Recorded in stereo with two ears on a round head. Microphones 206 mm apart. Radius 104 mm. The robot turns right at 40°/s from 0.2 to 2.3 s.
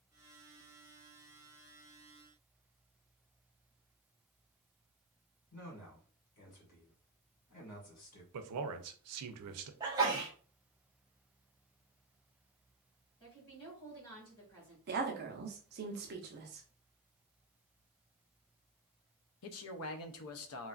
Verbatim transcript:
No, no, answered the youth. I am not so stupid. But Florence seemed to have st- There could be no holding on to the present. The other girls seemed speechless. Hitch your wagon to a star.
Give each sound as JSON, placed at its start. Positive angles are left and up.
{"t": 5.5, "sound": "a man speaking", "side_deg": 85, "distance_m": 1.5}
{"t": 8.3, "sound": "a man speaking", "side_deg": -75, "distance_m": 0.5}
{"t": 9.8, "sound": "a sneeze", "side_deg": -15, "distance_m": 1.1}
{"t": 13.2, "sound": "a woman speaking", "side_deg": 20, "distance_m": 1.8}
{"t": 14.9, "sound": "a woman speaking", "side_deg": -45, "distance_m": 0.6}
{"t": 19.4, "sound": "a man speaking", "side_deg": 70, "distance_m": 0.5}